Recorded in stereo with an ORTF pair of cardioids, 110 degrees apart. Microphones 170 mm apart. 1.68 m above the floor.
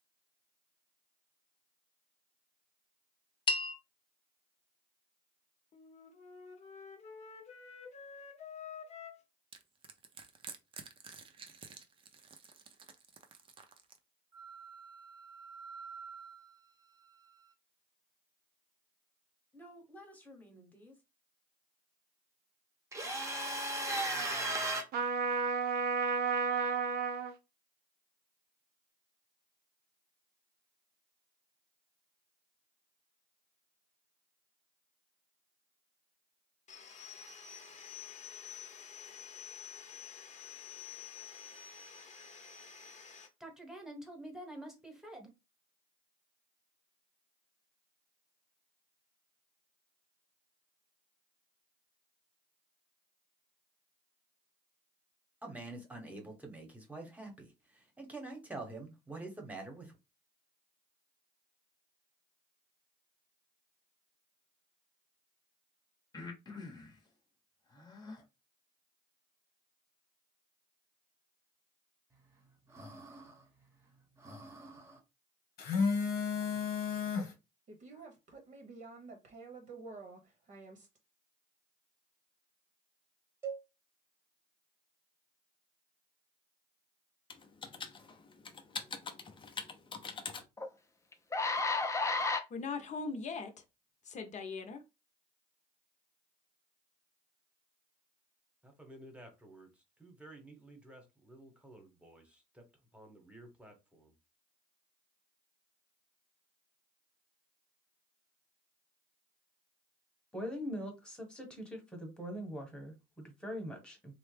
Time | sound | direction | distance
3.5 | a bell | 30° left | 0.5 m
5.7 | a flute | 45° left | 0.8 m
9.5 | crushing | 30° right | 0.5 m
14.3 | a flute | 25° right | 1.0 m
19.5 | a woman speaking | 10° left | 1.1 m
22.9 | a drill | 15° right | 0.8 m
24.9 | a trumpet | 70° right | 0.7 m
36.7 | sawing | 45° left | 0.8 m
43.4 | a woman speaking | 5° right | 1.1 m
55.4 | a man speaking | 10° right | 1.1 m
66.1 | breathing | 25° left | 0.9 m
72.1 | breathing | 15° right | 0.9 m
75.6 | a phone buzzing | 70° left | 1.2 m
77.7 | a woman speaking | 45° right | 0.9 m
83.4 | a cowbell | 15° right | 1.0 m
87.3 | typing on a keyboard | 30° left | 0.6 m
90.6 | a scream | 20° left | 0.7 m
92.5 | a woman speaking | 45° left | 0.8 m
98.6 | a man speaking | 5° right | 1.1 m
110.3 | a woman speaking | 5° left | 1.2 m